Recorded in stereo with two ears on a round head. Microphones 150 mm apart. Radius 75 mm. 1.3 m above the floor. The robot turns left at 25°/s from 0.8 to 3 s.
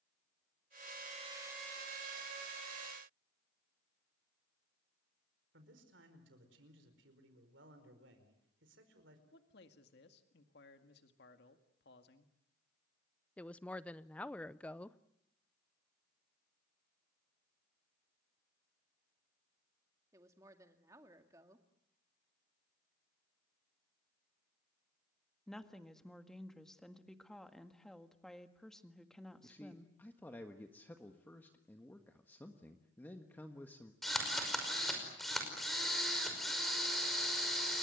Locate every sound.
5.5 s a man speaking: 75° right (ahead or behind), 5 m
9.3 s a man speaking: 75° left (ahead or behind), 1.9 m
13.4 s a woman speaking: 10° left (ahead or behind), 0.6 m
20.1 s a woman speaking: 20° right (ahead or behind), 2 m
25.5 s a woman speaking: 5° left (ahead or behind), 1.7 m
29.4 s a man speaking: 10° left (ahead or behind), 1.5 m
34.0 s a drill: centre (ahead or behind), 5.5 m